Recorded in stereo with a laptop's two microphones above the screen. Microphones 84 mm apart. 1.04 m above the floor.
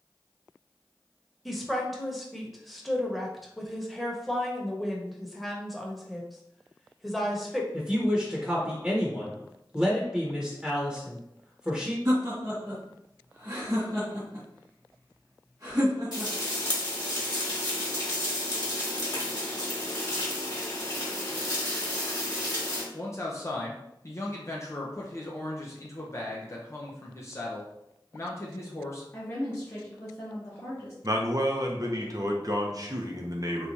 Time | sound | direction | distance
1.4 | a woman speaking | centre (ahead or behind) | 0.9 m
7.7 | a woman speaking | 10° right (ahead or behind) | 0.9 m
12.1 | laughter | 35° right (ahead or behind) | 1.4 m
16.1 | frying | 55° left (ahead or behind) | 1.6 m
22.9 | a man speaking | 35° left (ahead or behind) | 0.6 m
29.1 | a woman speaking | 30° left (ahead or behind) | 1.0 m
31.0 | a man speaking | 45° right (ahead or behind) | 0.6 m